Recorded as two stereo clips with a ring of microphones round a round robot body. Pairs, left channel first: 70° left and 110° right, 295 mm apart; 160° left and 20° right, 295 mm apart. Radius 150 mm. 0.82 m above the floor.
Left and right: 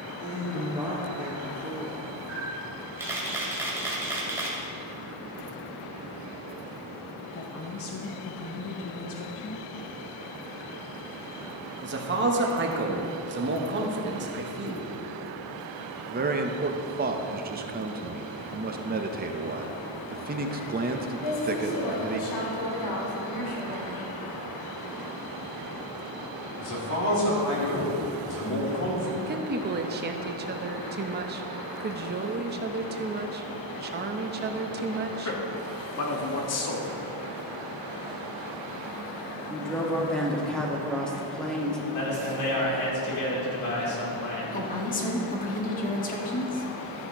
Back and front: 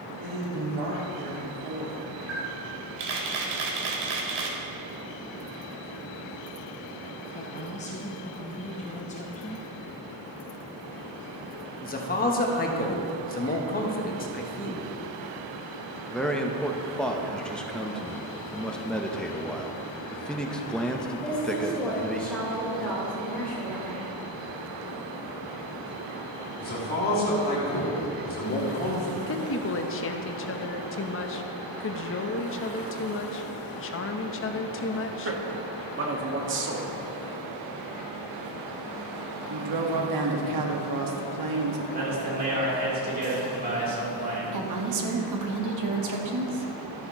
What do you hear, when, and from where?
0.2 s a woman speaking: 35° right, 1.7 m
2.3 s a camera shutter: 30° right, 1.6 m
7.3 s a woman speaking: 95° left, 0.8 m
11.8 s a man speaking: 150° right, 1.1 m
16.1 s a man speaking: 120° right, 0.7 m
21.2 s a woman speaking: 70° left, 3.5 m
26.6 s a man speaking: 95° left, 2 m
29.3 s a woman speaking: 165° right, 0.7 m
35.2 s a man speaking: 30° left, 1.4 m
39.5 s a woman speaking: 20° right, 1.3 m
41.9 s a man speaking: 40° left, 3 m
44.5 s a woman speaking: 5° left, 1.4 m